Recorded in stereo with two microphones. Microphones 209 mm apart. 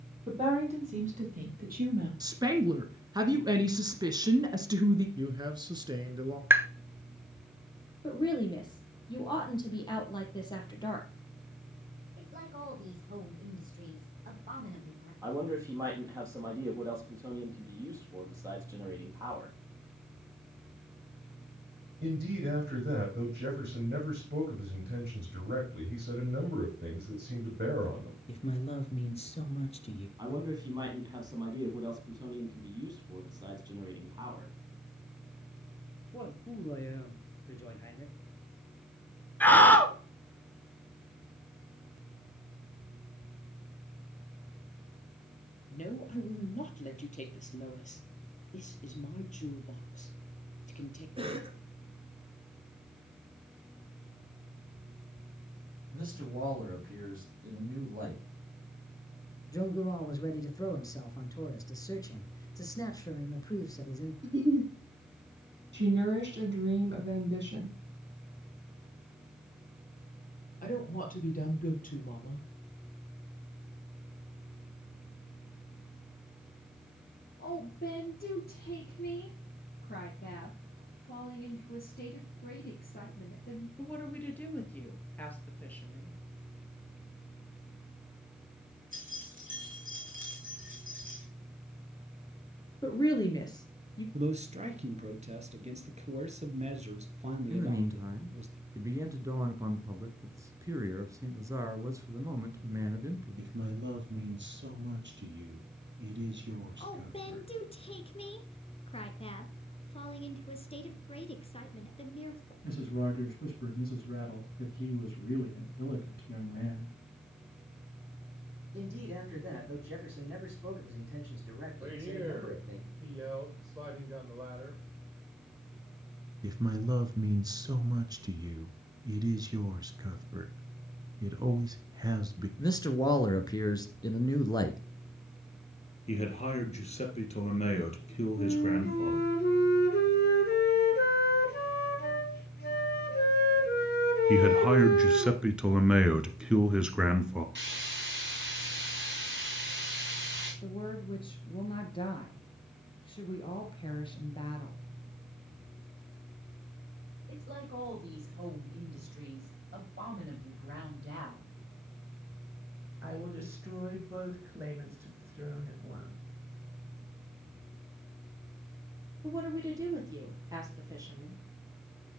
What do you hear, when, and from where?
0.3 s a woman speaking: 30° right (ahead or behind), 5 m; by 2.1 s 50° right (ahead or behind), 3.5 m
2.2 s a woman speaking: 20° right (ahead or behind), 1.3 m
5.2 s a man speaking: 20° right (ahead or behind), 1.2 m
6.5 s tapping: 10° right (ahead or behind), 0.6 m
8.0 s a woman speaking: 20° left (ahead or behind), 3 m
12.2 s a woman speaking: 40° right (ahead or behind), 4.5 m
15.2 s a man speaking: 15° right (ahead or behind), 4 m
22.0 s a man speaking: 50° right (ahead or behind), 5.5 m
28.3 s a man speaking: 30° left (ahead or behind), 1.3 m
30.2 s a man speaking: 20° right (ahead or behind), 3 m
36.1 s a man speaking: 15° left (ahead or behind), 2.5 m
39.4 s a scream: 10° left (ahead or behind), 1.1 m
45.7 s a woman speaking: 35° left (ahead or behind), 2 m
51.2 s a cough: 25° right (ahead or behind), 1.5 m
55.9 s a man speaking: 40° right (ahead or behind), 5.5 m
59.5 s a man speaking: 15° left (ahead or behind), 1.5 m
64.2 s a giggle: 20° right (ahead or behind), 2 m
65.7 s a woman speaking: 55° right (ahead or behind), 5 m
70.6 s a woman speaking: 40° left (ahead or behind), 3 m
77.4 s a woman speaking: 50° left (ahead or behind), 3 m
83.8 s a woman speaking: 10° left (ahead or behind), 2.5 m
88.9 s keys jangling: 40° right (ahead or behind), 5 m
92.8 s a woman speaking: 20° left (ahead or behind), 2.5 m
94.1 s a man speaking: 30° right (ahead or behind), 1.5 m
97.5 s a man speaking: 15° right (ahead or behind), 1.4 m
103.4 s a man speaking: 60° right (ahead or behind), 2.5 m
106.8 s a woman speaking: 30° left (ahead or behind), 1.2 m
112.6 s a man speaking: 50° left (ahead or behind), 4.5 m
118.7 s a man speaking: 15° right (ahead or behind), 5.5 m
121.8 s a man speaking: 15° right (ahead or behind), 5.5 m
126.4 s a man speaking: 20° right (ahead or behind), 1.1 m
132.6 s a man speaking: 20° left (ahead or behind), 1.1 m
136.1 s a man speaking: 30° left (ahead or behind), 2 m
138.4 s a flute: 50° left (ahead or behind), 2 m
144.3 s a man speaking: 5° right (ahead or behind), 1.2 m
147.6 s frying: 55° right (ahead or behind), 5.5 m
150.6 s a woman speaking: 25° left (ahead or behind), 2.0 m
157.3 s a woman speaking: 50° right (ahead or behind), 5.5 m
163.0 s a woman speaking: 15° right (ahead or behind), 6 m
169.2 s a woman speaking: 15° right (ahead or behind), 3 m